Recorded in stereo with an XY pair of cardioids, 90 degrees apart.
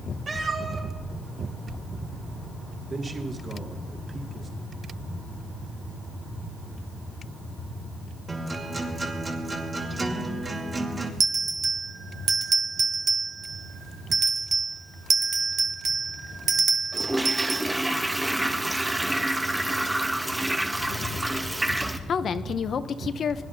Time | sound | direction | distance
0.3 | a cat meowing | 50° right | 4 m
2.9 | a man speaking | 40° right | 2 m
8.3 | a guitar | 35° right | 2.5 m
11.2 | a bell | 55° right | 1.4 m
16.9 | a toilet flushing | 15° right | 0.9 m
22.1 | a woman speaking | 55° left | 0.7 m